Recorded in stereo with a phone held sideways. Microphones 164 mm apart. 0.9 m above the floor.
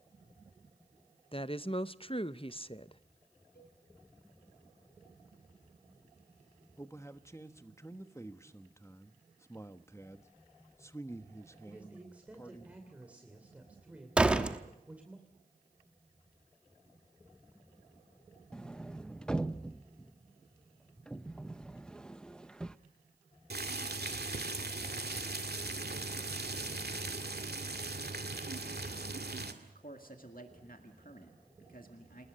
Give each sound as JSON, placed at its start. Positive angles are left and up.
{"t": 1.3, "sound": "a woman speaking", "side_deg": 35, "distance_m": 0.6}
{"t": 3.5, "sound": "a cowbell", "side_deg": 80, "distance_m": 4.0}
{"t": 6.8, "sound": "a man speaking", "side_deg": 15, "distance_m": 1.2}
{"t": 11.7, "sound": "a man speaking", "side_deg": -10, "distance_m": 2.5}
{"t": 14.2, "sound": "a door slam", "side_deg": -5, "distance_m": 1.2}
{"t": 18.5, "sound": "a sliding door", "side_deg": 5, "distance_m": 0.7}
{"t": 23.5, "sound": "boiling", "side_deg": -80, "distance_m": 2.0}
{"t": 29.6, "sound": "a man speaking", "side_deg": 60, "distance_m": 2.0}